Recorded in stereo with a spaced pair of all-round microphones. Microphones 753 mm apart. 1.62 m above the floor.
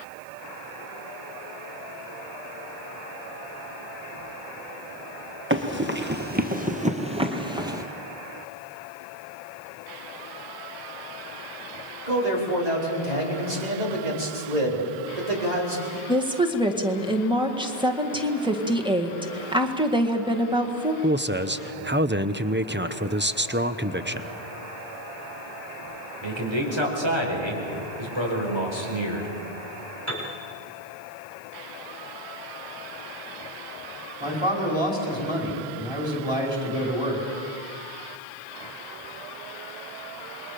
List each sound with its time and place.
5.5 s running footsteps: 15° right (ahead or behind), 1.6 m; by 7.8 s 5° right (ahead or behind), 2 m
12.1 s a man speaking: 55° right (ahead or behind), 5 m
16.1 s a woman speaking: 5° right (ahead or behind), 1.9 m
21.0 s a man speaking: 15° right (ahead or behind), 0.7 m
26.2 s a man speaking: 35° right (ahead or behind), 5 m
30.1 s a piano: 20° left (ahead or behind), 6.5 m
34.2 s a man speaking: 5° right (ahead or behind), 5.5 m